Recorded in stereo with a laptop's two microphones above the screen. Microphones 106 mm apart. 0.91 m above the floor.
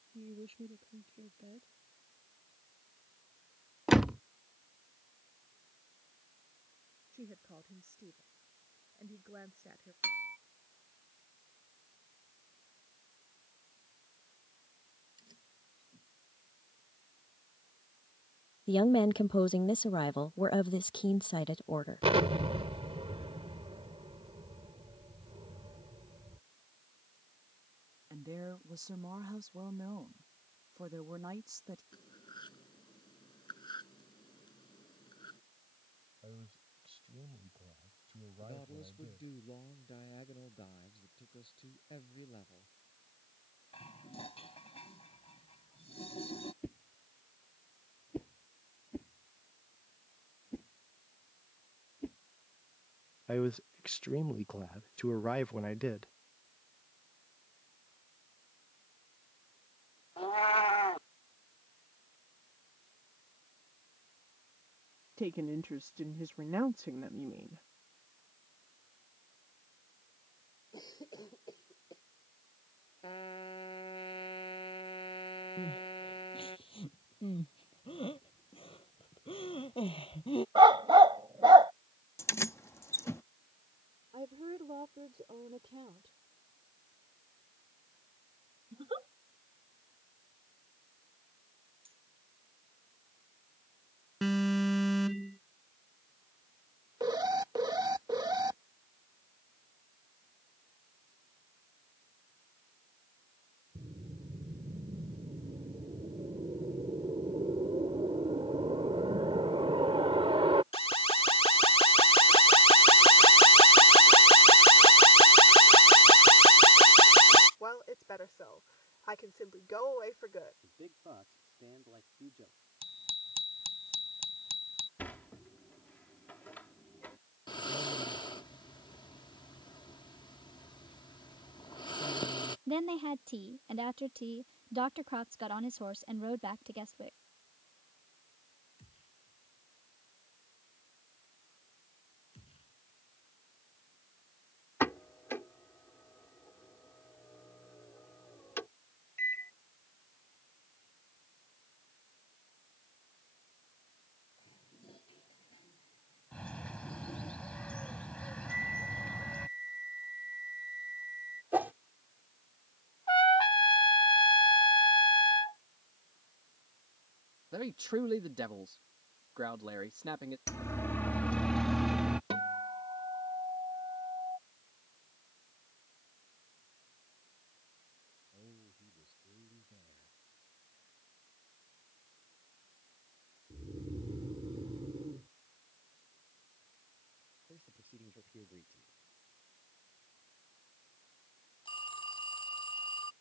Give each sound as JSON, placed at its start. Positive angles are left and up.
{"t": 0.1, "sound": "a woman speaking", "side_deg": -80}
{"t": 3.9, "sound": "a door slam", "side_deg": -5}
{"t": 7.1, "sound": "a woman speaking", "side_deg": -25}
{"t": 10.0, "sound": "a bell", "side_deg": -20}
{"t": 15.1, "sound": "keys jangling", "side_deg": -50}
{"t": 18.7, "sound": "a woman speaking", "side_deg": 55}
{"t": 22.0, "sound": "an explosion", "side_deg": -70}
{"t": 28.1, "sound": "a woman speaking", "side_deg": -40}
{"t": 31.9, "sound": "cutlery clinking", "side_deg": 50}
{"t": 36.2, "sound": "a man speaking", "side_deg": -70}
{"t": 38.4, "sound": "a man speaking", "side_deg": 60}
{"t": 43.7, "sound": "dishes clattering", "side_deg": 85}
{"t": 46.6, "sound": "a whoosh", "side_deg": 15}
{"t": 53.3, "sound": "a man speaking", "side_deg": 10}
{"t": 60.2, "sound": "a cat meowing", "side_deg": 70}
{"t": 65.2, "sound": "a woman speaking", "side_deg": -30}
{"t": 70.7, "sound": "a cough", "side_deg": 40}
{"t": 73.0, "sound": "a trumpet", "side_deg": 65}
{"t": 75.6, "sound": "crying", "side_deg": 65}
{"t": 80.5, "sound": "a dog barking", "side_deg": -55}
{"t": 82.2, "sound": "keys jangling", "side_deg": 30}
{"t": 84.1, "sound": "a woman speaking", "side_deg": -75}
{"t": 88.7, "sound": "a giggle", "side_deg": -65}
{"t": 91.8, "sound": "keys jangling", "side_deg": -70}
{"t": 94.2, "sound": "an alarm", "side_deg": 0}
{"t": 97.0, "sound": "an alarm", "side_deg": -45}
{"t": 103.8, "sound": "a whoosh", "side_deg": -70}
{"t": 110.7, "sound": "an alarm", "side_deg": 70}
{"t": 117.6, "sound": "a woman speaking", "side_deg": 35}
{"t": 120.6, "sound": "a man speaking", "side_deg": -70}
{"t": 122.8, "sound": "a bicycle bell", "side_deg": -70}
{"t": 125.0, "sound": "a sliding door", "side_deg": 20}
{"t": 127.5, "sound": "snoring", "side_deg": 50}
{"t": 132.7, "sound": "a woman speaking", "side_deg": -65}
{"t": 138.8, "sound": "a gunshot", "side_deg": 75}
{"t": 144.8, "sound": "a pop", "side_deg": 25}
{"t": 149.2, "sound": "a microwave", "side_deg": 20}
{"t": 154.4, "sound": "dishes clattering", "side_deg": 60}
{"t": 156.3, "sound": "a bird", "side_deg": 15}
{"t": 158.5, "sound": "a flute", "side_deg": -5}
{"t": 161.5, "sound": "a whoosh", "side_deg": -15}
{"t": 163.1, "sound": "a trumpet", "side_deg": 55}
{"t": 167.5, "sound": "a man speaking", "side_deg": -45}
{"t": 170.5, "sound": "a siren", "side_deg": 35}
{"t": 172.3, "sound": "a guitar", "side_deg": -70}
{"t": 178.3, "sound": "a man speaking", "side_deg": -60}
{"t": 183.5, "sound": "snoring", "side_deg": -65}
{"t": 187.5, "sound": "a man speaking", "side_deg": -20}
{"t": 191.7, "sound": "a phone ringing", "side_deg": 60}